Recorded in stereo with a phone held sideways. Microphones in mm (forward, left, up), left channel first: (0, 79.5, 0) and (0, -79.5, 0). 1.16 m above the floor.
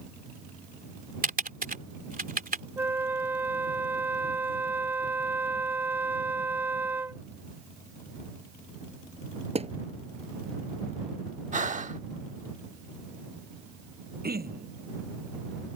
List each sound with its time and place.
1.2 s typing on a keyboard: 65° right (ahead or behind)
2.8 s a flute: 15° right (ahead or behind)
9.6 s a thud: 40° right (ahead or behind)
11.5 s breathing: 50° right (ahead or behind)
14.2 s throat clearing: 75° right (ahead or behind)